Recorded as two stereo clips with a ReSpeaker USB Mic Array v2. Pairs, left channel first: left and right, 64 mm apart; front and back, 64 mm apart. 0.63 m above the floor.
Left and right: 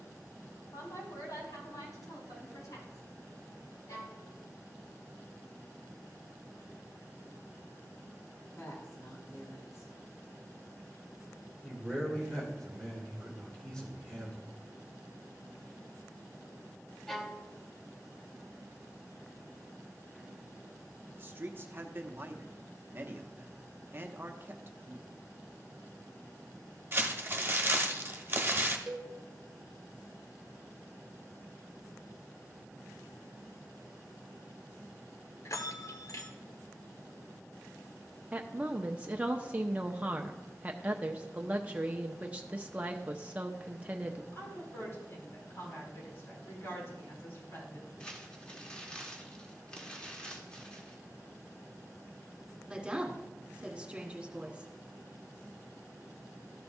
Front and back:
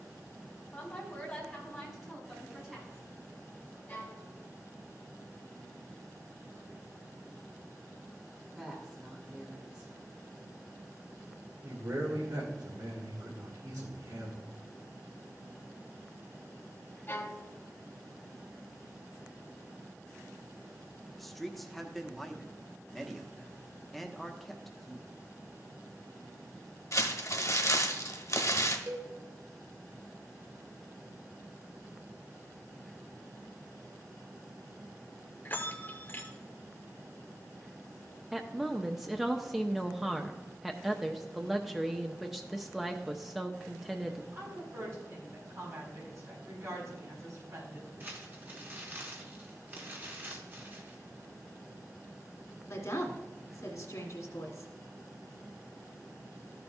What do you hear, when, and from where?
0.7 s a woman speaking: 75° left, 3.5 m; by 3.1 s 105° left, 5 m
3.9 s a violin: 65° left, 2.5 m
8.6 s a woman speaking: 100° left, 2 m
11.6 s a man speaking: 165° left, 3 m
17.1 s a violin: 5° left, 0.8 m
21.2 s a man speaking: 85° right, 0.8 m
26.9 s crumpling: 35° right, 1.1 m
28.9 s a cowbell: 165° right, 0.9 m
35.5 s a bell: 55° left, 0.8 m
38.3 s a woman speaking: 100° right, 0.5 m
44.3 s a woman speaking: 140° left, 4 m
48.0 s crumpling: 155° left, 1.4 m
52.7 s a woman speaking: 20° right, 1.8 m